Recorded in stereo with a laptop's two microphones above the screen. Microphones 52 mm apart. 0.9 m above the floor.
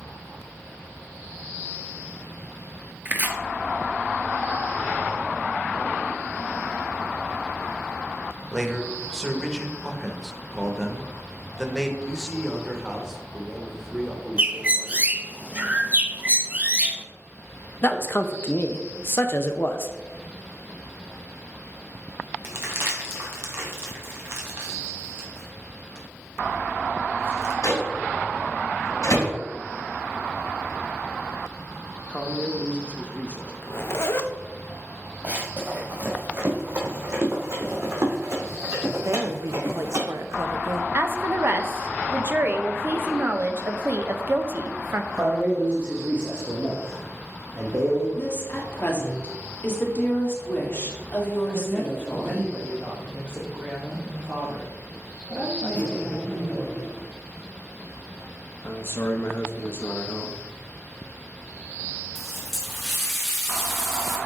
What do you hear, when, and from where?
3.0 s chopping: 35° right (ahead or behind), 0.6 m
8.5 s a man speaking: centre (ahead or behind), 1.3 m
12.0 s a man speaking: 10° right (ahead or behind), 1.2 m
14.4 s a bird: 30° right (ahead or behind), 0.6 m
17.8 s a man speaking: 45° left (ahead or behind), 0.5 m
22.4 s crumpling: 45° right (ahead or behind), 1.3 m
27.6 s a microwave: 85° left, 2.5 m
32.1 s a man speaking: 30° left (ahead or behind), 1.0 m
33.6 s a zipper: 50° left (ahead or behind), 0.6 m
35.2 s running footsteps: 35° right (ahead or behind), 2 m; by 40.0 s 70° right (ahead or behind), 4 m
39.0 s a woman speaking: 65° right (ahead or behind), 0.6 m
40.9 s a woman speaking: 40° right (ahead or behind), 0.6 m
45.1 s a man speaking: 45° right (ahead or behind), 1.1 m
48.1 s a woman speaking: 40° left (ahead or behind), 1.3 m
51.5 s a woman speaking: 30° right (ahead or behind), 1.4 m
55.7 s cutlery clinking: 30° left (ahead or behind), 1.2 m
58.6 s a man speaking: 45° left (ahead or behind), 0.7 m
62.1 s a running tap: 10° left (ahead or behind), 1.9 m